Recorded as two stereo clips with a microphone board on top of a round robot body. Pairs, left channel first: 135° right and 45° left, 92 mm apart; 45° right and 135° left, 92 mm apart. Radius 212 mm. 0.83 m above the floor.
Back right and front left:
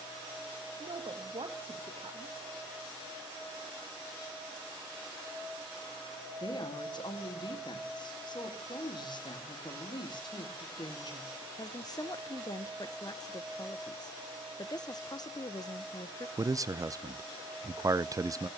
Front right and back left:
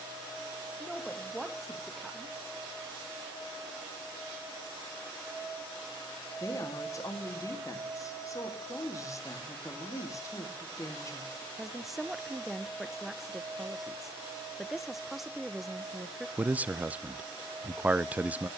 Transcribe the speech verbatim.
Nobody wants him to come. They are its only defense, so it closes them with the least hint of danger. It has been somewhat condemned for its laxative qualities, but this has possibly arisen from the... What is her husband? Inquired Teddy's mother.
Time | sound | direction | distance
0.8 | a woman speaking | 45° left | 1.9 m
6.4 | a woman speaking | 100° right | 2.5 m
11.6 | a woman speaking | 140° right | 0.9 m
16.4 | a man speaking | 70° left | 0.7 m